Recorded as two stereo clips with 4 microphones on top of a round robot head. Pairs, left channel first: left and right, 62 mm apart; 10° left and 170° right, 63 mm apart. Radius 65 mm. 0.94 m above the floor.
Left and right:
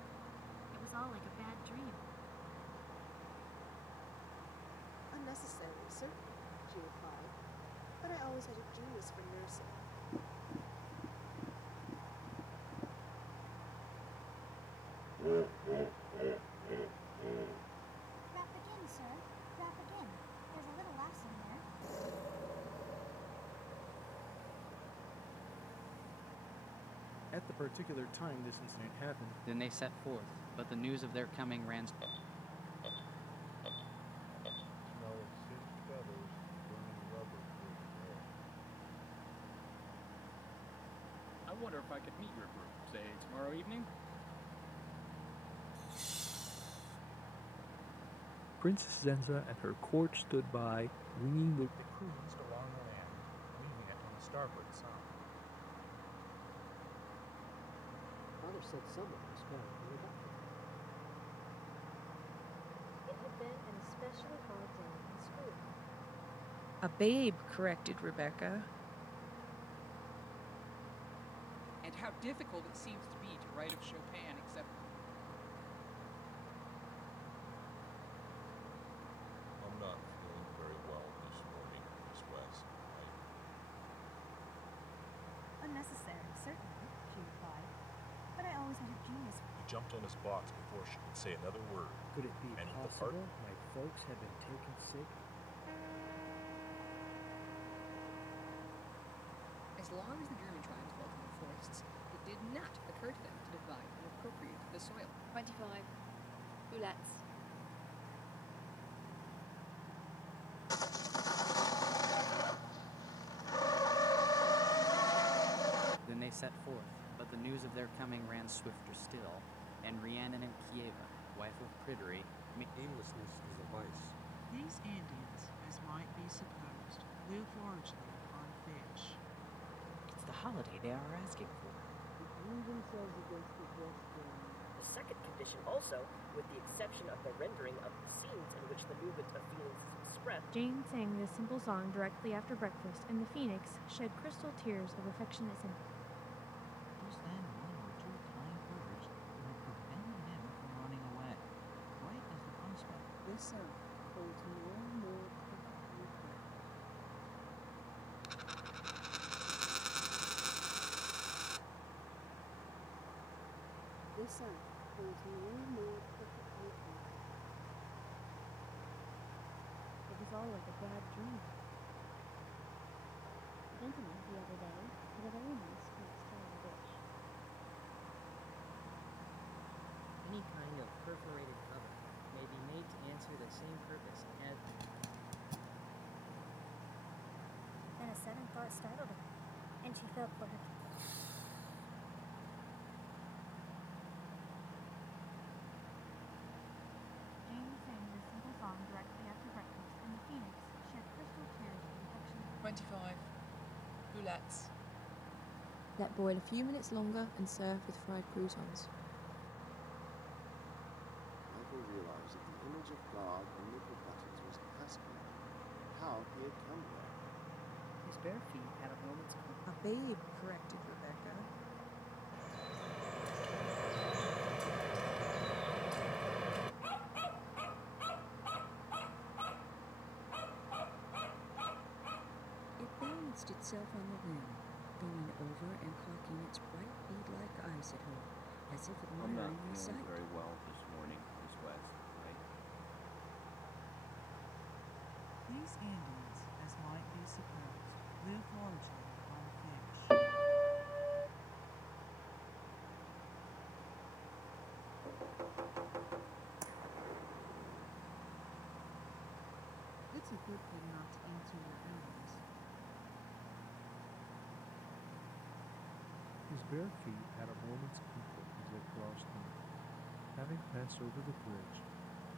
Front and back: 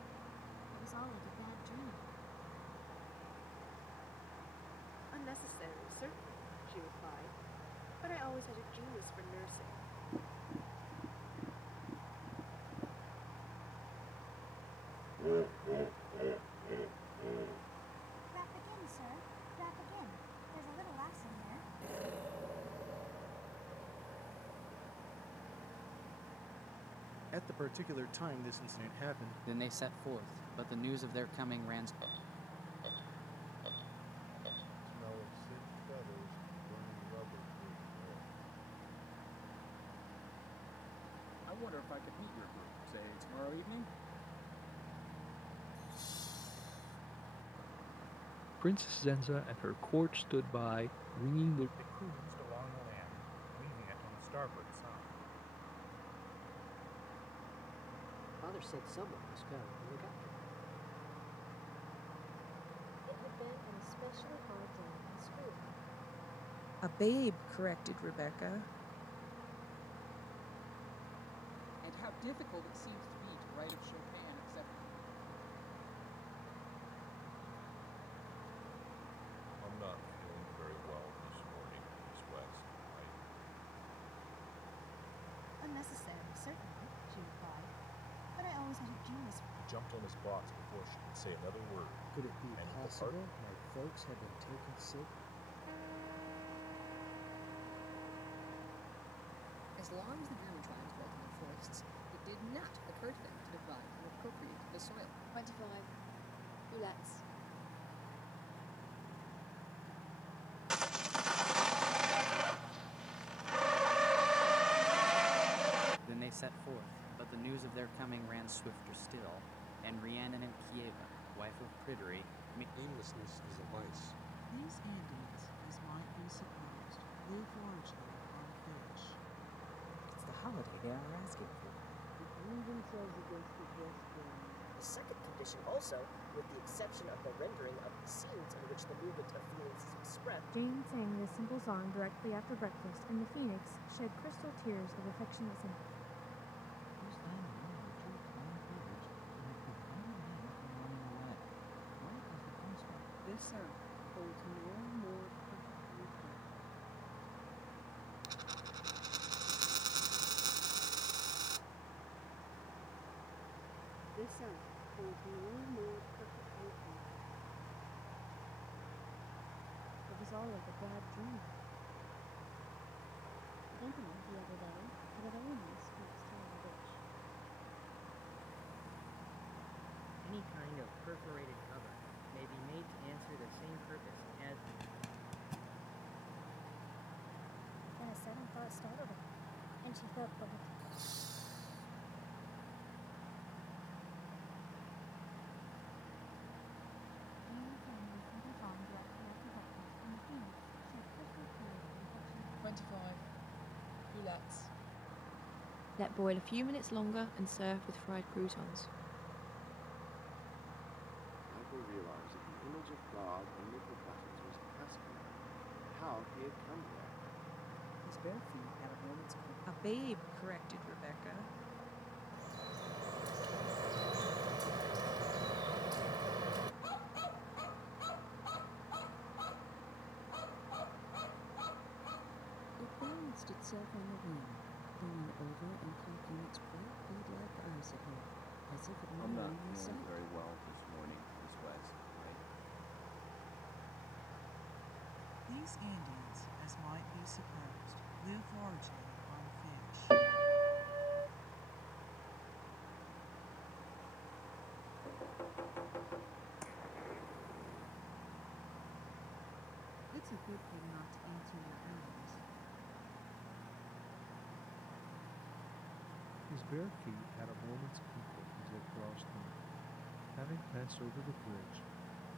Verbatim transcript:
It was all like a bad dream. Unnecessary, certainly, she replied. But I always had a genius for nursing. Rap again, sir. Rap again. There's a little laughs in there. At the particular time this incident happened, then they set forth, but the news of their coming ran. I wonder if I could meet your group, say tomorrow evening? Princess Zenza and her court stood by, ringing the cruised along the land, leaving it on the starboard side. Father said someone was going to look up. It had been an especially hard day in school. A babe, corrected Rebecca. And how difficult it seems to be to write of Chopin except... I'm not feeling very well this morning, Miss West. I... Unnecessary, certainly, she replied. But I always had a genius. He jumped on his box before she could say another word. Could it be and possible my folks had been taken sick? As long as the German tribes built in the forests, it did not occur to them to divide and appropriate the soil. twenty-five. Roulette. Then they set forth, but the news of their coming ran swifter still, and Rhiannon and Kieva, wife of Pryderi, aimlessness is a vice. These Indians, as might be supposed, live largely on fish. It's the holiday they are asking for. To prove themselves against the Western. The second condition also, with the exception of the rendering of the scenes in which the movement of Phoenix is expressed. Jane sang this simple song directly after breakfast, and the Phoenix shed crystal tears of affectionate sympathy. Those landmen were two kind birds who had prevented them from running away, right as the punishment. This sound holds more and more perfectly correct. This sound holds more and more perfectly correct. It was all like a bad dream. Anthony, the other day, had a very nice cast-iron dish. Any kind of perforated cover may be made to answer the same purpose as... Then a sudden thought startled her, and she felt the look. Jane sang the simple song directly after breakfast, and the Phoenix shed crystal tears of affection. Twenty-five. Roulettes. Let boil a few minutes longer and serve with fried croutons. Michael realized that the image of God in nickel buttons was Pascal. How he had come there. His bare feet had a moment's quick. A babe, corrected Rebecca. It balanced itself on the limb, bending over and cocking its bright bead-like eyes at her, as if admiring the sight. I'm not feeling very well this morning, Miss West, right? These Indians, as might be supposed, live largely on fish. It's a good thing not to answer your enemies. His bare feet had a moment's equal as they crossed them. Having passed over the bridge,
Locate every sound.
0.7 s a woman speaking: 25° right
5.1 s a woman speaking: 75° left
10.1 s tapping: 140° left
15.2 s laughter: 135° right
18.3 s a woman speaking: 120° right
21.8 s an explosion: 125° left
27.3 s a man speaking: 145° left
29.5 s a man speaking: 165° right
32.0 s an alarm: 165° left
34.9 s a man speaking: 165° left
41.5 s a man speaking: 25° left
45.8 s laughter: 5° right
48.6 s a man speaking: 65° left
51.8 s a man speaking: 115° right
58.4 s a man speaking: 105° left
63.1 s a woman speaking: 175° right
66.8 s a woman speaking: 20° right
71.8 s a woman speaking: 5° left
73.7 s breaking glass: 40° right
79.6 s a man speaking: 110° right
85.6 s a woman speaking: 150° right
89.6 s a man speaking: 10° left
92.1 s a man speaking: 30° left
95.7 s a trumpet: 140° right
99.8 s a man speaking: 175° left
105.3 s a woman speaking: 20° right
110.7 s sawing: 105° left
116.1 s a man speaking: 130° right
122.8 s a man speaking: 145° right
124.5 s a woman speaking: 15° right
130.1 s a woman speaking: 15° right
132.2 s a woman speaking: 140° right
134.8 s a man speaking: 30° left
140.5 s a woman speaking: 10° right
147.0 s a man speaking: straight ahead
153.2 s a woman speaking: 75° left
158.2 s a dropped coin: 175° right
164.1 s a woman speaking: 100° right
170.1 s a woman speaking: 150° right
173.7 s a woman speaking: 175° right
180.2 s a man speaking: 105° right
184.7 s a zipper: 85° right
188.0 s a woman speaking: 35° right
190.8 s laughter: 155° right
197.5 s a woman speaking: straight ahead
202.6 s a woman speaking: 5° left
206.0 s a woman speaking: 80° left
211.5 s a man speaking: 105° right
218.1 s a man speaking: 25° right
219.7 s a woman speaking: 80° left
222.3 s dripping: 170° right
226.8 s a dog barking: 30° left
232.8 s a woman speaking: straight ahead
239.2 s a man speaking: 40° left
245.5 s a woman speaking: 150° left
250.1 s a piano: straight behind
255.1 s knocking: 50° right
256.6 s a gunshot: 75° right
260.1 s a woman speaking: 130° right
266.5 s a man speaking: 125° right